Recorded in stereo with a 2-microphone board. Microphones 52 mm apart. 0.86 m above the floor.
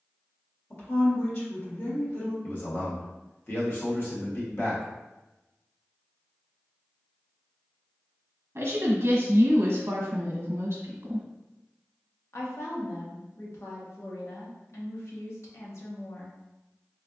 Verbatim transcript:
upon which, with very little He was alone. The other soldiers had been beaten back. I should have guessed you as far from it as most people. I found them, replied Florina, and refused to answer more.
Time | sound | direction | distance
0.7 | a woman speaking | 55° left (ahead or behind) | 1.8 m
2.4 | a man speaking | 50° left (ahead or behind) | 1.4 m
8.6 | a woman speaking | 55° right (ahead or behind) | 1.1 m
12.3 | a woman speaking | 65° left (ahead or behind) | 1.2 m